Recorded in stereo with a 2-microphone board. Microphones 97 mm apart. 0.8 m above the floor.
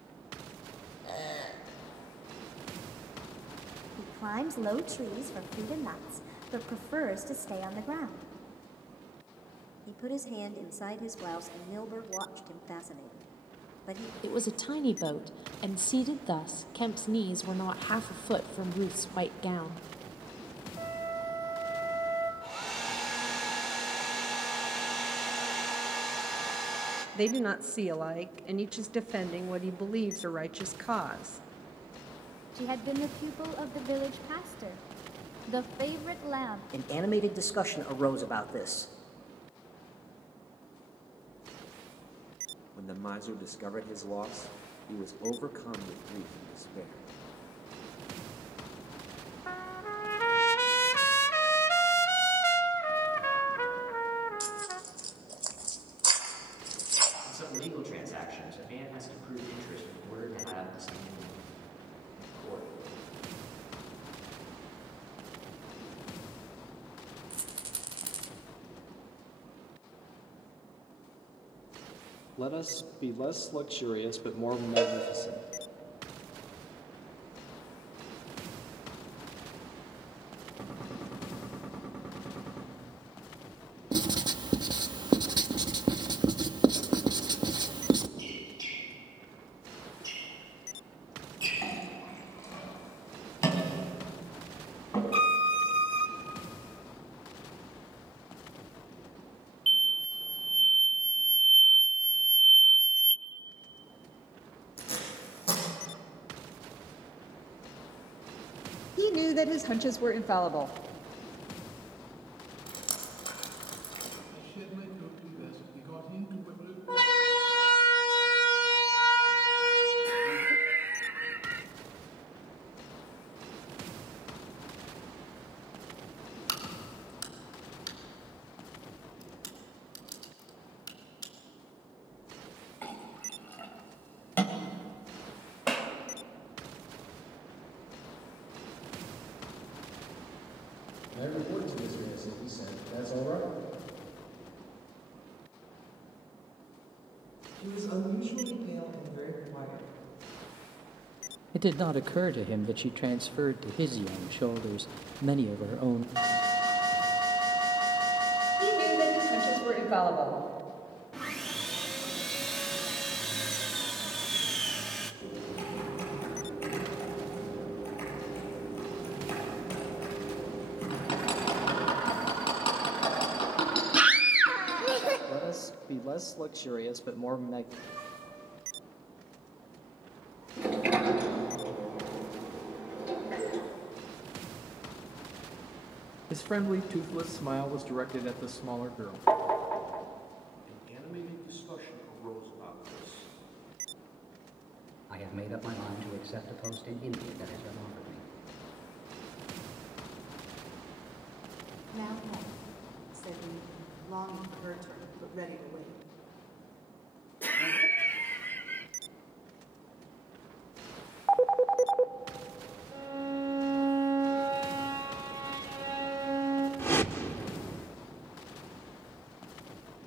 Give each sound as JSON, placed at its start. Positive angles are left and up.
{"t": 1.0, "sound": "a squeak", "side_deg": 65, "distance_m": 1.8}
{"t": 4.0, "sound": "a woman speaking", "side_deg": -30, "distance_m": 1.0}
{"t": 9.9, "sound": "a woman speaking", "side_deg": 30, "distance_m": 1.1}
{"t": 14.2, "sound": "a woman speaking", "side_deg": 50, "distance_m": 0.6}
{"t": 20.8, "sound": "a flute", "side_deg": -35, "distance_m": 1.3}
{"t": 22.4, "sound": "a hair dryer", "side_deg": 0, "distance_m": 3.0}
{"t": 27.1, "sound": "a woman speaking", "side_deg": -10, "distance_m": 0.6}
{"t": 32.5, "sound": "a woman speaking", "side_deg": -40, "distance_m": 0.8}
{"t": 36.7, "sound": "a man speaking", "side_deg": 30, "distance_m": 0.9}
{"t": 42.8, "sound": "a man speaking", "side_deg": 30, "distance_m": 1.2}
{"t": 49.5, "sound": "a trumpet", "side_deg": 25, "distance_m": 0.6}
{"t": 54.4, "sound": "tearing paper", "side_deg": -60, "distance_m": 1.7}
{"t": 57.2, "sound": "a man speaking", "side_deg": 0, "distance_m": 8.5}
{"t": 67.3, "sound": "a rattle", "side_deg": -65, "distance_m": 1.7}
{"t": 72.4, "sound": "a man speaking", "side_deg": 75, "distance_m": 1.3}
{"t": 74.8, "sound": "a cowbell", "side_deg": -15, "distance_m": 4.5}
{"t": 80.6, "sound": "a gunshot", "side_deg": -10, "distance_m": 2.0}
{"t": 83.9, "sound": "writing", "side_deg": -45, "distance_m": 0.7}
{"t": 88.2, "sound": "a squeak", "side_deg": -40, "distance_m": 5.0}
{"t": 91.6, "sound": "a clink", "side_deg": 30, "distance_m": 4.5}
{"t": 95.1, "sound": "a violin", "side_deg": -75, "distance_m": 1.2}
{"t": 99.7, "sound": "an explosion", "side_deg": 0, "distance_m": 0.6}
{"t": 104.8, "sound": "tape being pulled", "side_deg": 80, "distance_m": 6.5}
{"t": 109.0, "sound": "a woman speaking", "side_deg": 35, "distance_m": 0.8}
{"t": 112.7, "sound": "dripping", "side_deg": 65, "distance_m": 3.5}
{"t": 114.3, "sound": "a man speaking", "side_deg": -30, "distance_m": 7.5}
{"t": 116.9, "sound": "a siren", "side_deg": 60, "distance_m": 7.0}
{"t": 120.0, "sound": "laughter", "side_deg": -20, "distance_m": 0.6}
{"t": 126.5, "sound": "a crack", "side_deg": 45, "distance_m": 2.5}
{"t": 132.8, "sound": "a clink", "side_deg": 20, "distance_m": 3.0}
{"t": 135.7, "sound": "a clap", "side_deg": 5, "distance_m": 3.0}
{"t": 141.1, "sound": "a man speaking", "side_deg": 60, "distance_m": 4.0}
{"t": 147.6, "sound": "a woman speaking", "side_deg": 70, "distance_m": 8.5}
{"t": 151.5, "sound": "a man speaking", "side_deg": -55, "distance_m": 0.6}
{"t": 156.2, "sound": "an alarm", "side_deg": -45, "distance_m": 2.5}
{"t": 158.6, "sound": "a woman speaking", "side_deg": 10, "distance_m": 4.5}
{"t": 161.1, "sound": "sawing", "side_deg": 5, "distance_m": 1.7}
{"t": 165.2, "sound": "typing on a keyboard", "side_deg": 25, "distance_m": 9.0}
{"t": 170.9, "sound": "hammering", "side_deg": 65, "distance_m": 6.5}
{"t": 173.9, "sound": "a scream", "side_deg": -15, "distance_m": 1.1}
{"t": 175.3, "sound": "a man speaking", "side_deg": 40, "distance_m": 0.9}
{"t": 177.7, "sound": "a cat meowing", "side_deg": -25, "distance_m": 6.5}
{"t": 180.6, "sound": "a sliding door", "side_deg": -15, "distance_m": 5.0}
{"t": 186.3, "sound": "a man speaking", "side_deg": 5, "distance_m": 0.9}
{"t": 189.3, "sound": "tapping", "side_deg": 25, "distance_m": 1.5}
{"t": 190.7, "sound": "a man speaking", "side_deg": 20, "distance_m": 5.5}
{"t": 195.1, "sound": "a man speaking", "side_deg": -15, "distance_m": 3.5}
{"t": 201.9, "sound": "a woman speaking", "side_deg": -45, "distance_m": 3.0}
{"t": 207.4, "sound": "laughter", "side_deg": 20, "distance_m": 0.5}
{"t": 211.3, "sound": "a phone ringing", "side_deg": 5, "distance_m": 0.6}
{"t": 212.9, "sound": "a violin", "side_deg": -35, "distance_m": 2.0}
{"t": 216.8, "sound": "a whoosh", "side_deg": 25, "distance_m": 0.9}